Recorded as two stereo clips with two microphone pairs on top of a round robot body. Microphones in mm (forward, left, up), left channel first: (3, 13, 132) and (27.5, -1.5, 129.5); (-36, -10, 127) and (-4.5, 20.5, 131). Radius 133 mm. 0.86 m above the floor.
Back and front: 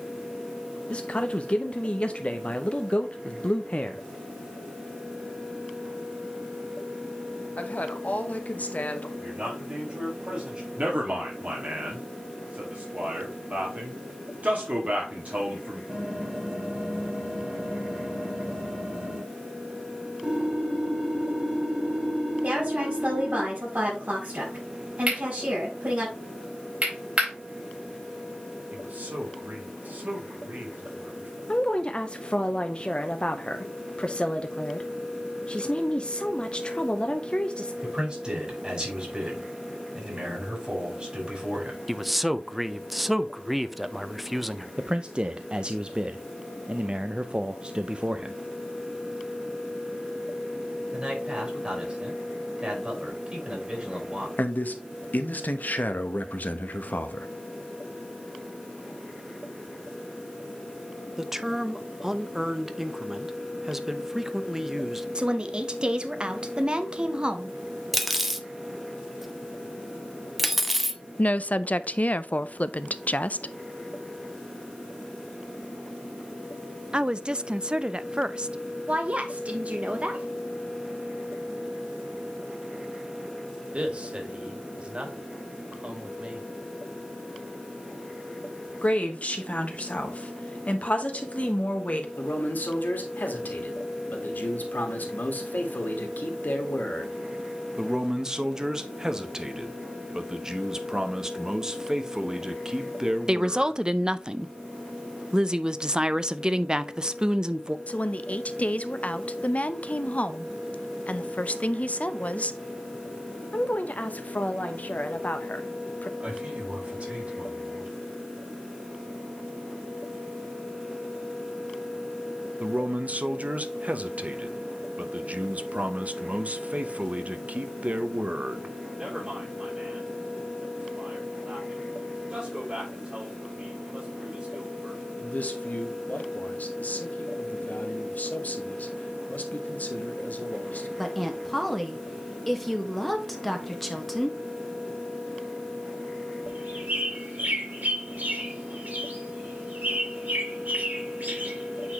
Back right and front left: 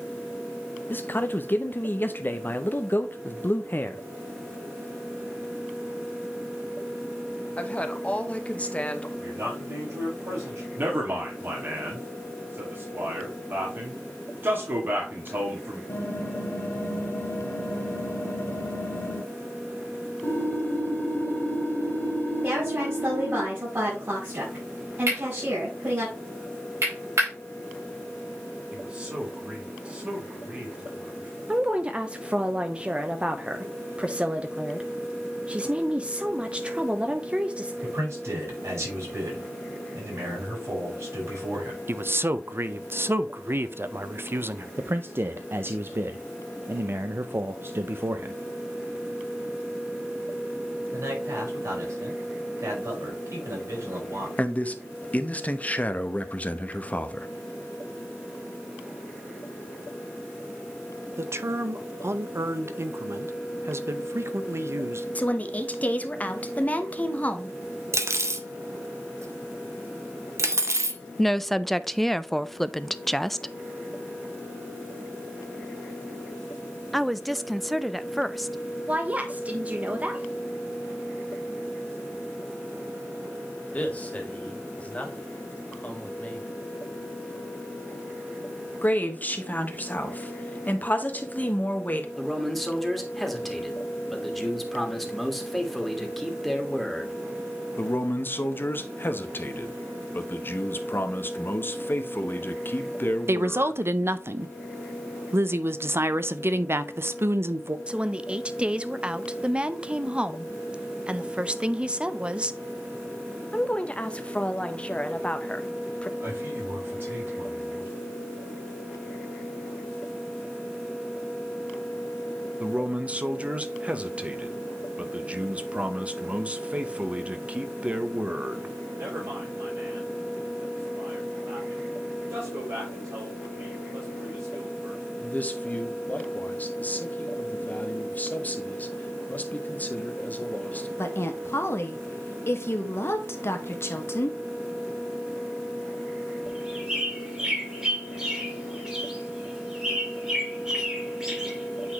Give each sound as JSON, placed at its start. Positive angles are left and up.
{"t": 0.9, "sound": "a man speaking", "azimuth_deg": -165, "distance_m": 0.7}
{"t": 7.6, "sound": "a woman speaking", "azimuth_deg": 170, "distance_m": 1.4}
{"t": 9.2, "sound": "a man speaking", "azimuth_deg": 30, "distance_m": 5.5}
{"t": 10.8, "sound": "a man speaking", "azimuth_deg": 0, "distance_m": 2.0}
{"t": 15.9, "sound": "typing on a keyboard", "azimuth_deg": -90, "distance_m": 1.8}
{"t": 22.4, "sound": "a woman speaking", "azimuth_deg": 5, "distance_m": 4.5}
{"t": 25.1, "sound": "cutlery clinking", "azimuth_deg": 15, "distance_m": 4.0}
{"t": 28.7, "sound": "a man speaking", "azimuth_deg": -25, "distance_m": 3.5}
{"t": 31.5, "sound": "a woman speaking", "azimuth_deg": 110, "distance_m": 0.9}
{"t": 37.8, "sound": "a man speaking", "azimuth_deg": 25, "distance_m": 5.0}
{"t": 41.9, "sound": "a man speaking", "azimuth_deg": 50, "distance_m": 0.8}
{"t": 44.8, "sound": "a man speaking", "azimuth_deg": 20, "distance_m": 0.6}
{"t": 50.9, "sound": "a man speaking", "azimuth_deg": 25, "distance_m": 4.5}
{"t": 54.4, "sound": "a man speaking", "azimuth_deg": 170, "distance_m": 1.0}
{"t": 61.2, "sound": "a man speaking", "azimuth_deg": 45, "distance_m": 0.9}
{"t": 65.2, "sound": "a woman speaking", "azimuth_deg": -80, "distance_m": 1.1}
{"t": 67.9, "sound": "cutlery clinking", "azimuth_deg": 55, "distance_m": 0.8}
{"t": 71.2, "sound": "a woman speaking", "azimuth_deg": 145, "distance_m": 0.6}
{"t": 76.9, "sound": "a woman speaking", "azimuth_deg": -50, "distance_m": 0.7}
{"t": 78.9, "sound": "a woman speaking", "azimuth_deg": -10, "distance_m": 1.2}
{"t": 83.7, "sound": "a man speaking", "azimuth_deg": -75, "distance_m": 1.8}
{"t": 88.8, "sound": "a woman speaking", "azimuth_deg": -175, "distance_m": 1.7}
{"t": 92.2, "sound": "a man speaking", "azimuth_deg": 140, "distance_m": 1.9}
{"t": 97.8, "sound": "a man speaking", "azimuth_deg": -95, "distance_m": 0.9}
{"t": 103.3, "sound": "a woman speaking", "azimuth_deg": 25, "distance_m": 0.7}
{"t": 107.9, "sound": "a woman speaking", "azimuth_deg": 115, "distance_m": 0.7}
{"t": 113.5, "sound": "a woman speaking", "azimuth_deg": 165, "distance_m": 1.1}
{"t": 116.2, "sound": "a man speaking", "azimuth_deg": 5, "distance_m": 5.5}
{"t": 122.6, "sound": "a man speaking", "azimuth_deg": -15, "distance_m": 1.0}
{"t": 129.0, "sound": "a man speaking", "azimuth_deg": 25, "distance_m": 4.0}
{"t": 135.2, "sound": "a man speaking", "azimuth_deg": 175, "distance_m": 1.4}
{"t": 141.0, "sound": "a woman speaking", "azimuth_deg": -125, "distance_m": 1.3}
{"t": 146.4, "sound": "a bird", "azimuth_deg": -25, "distance_m": 2.5}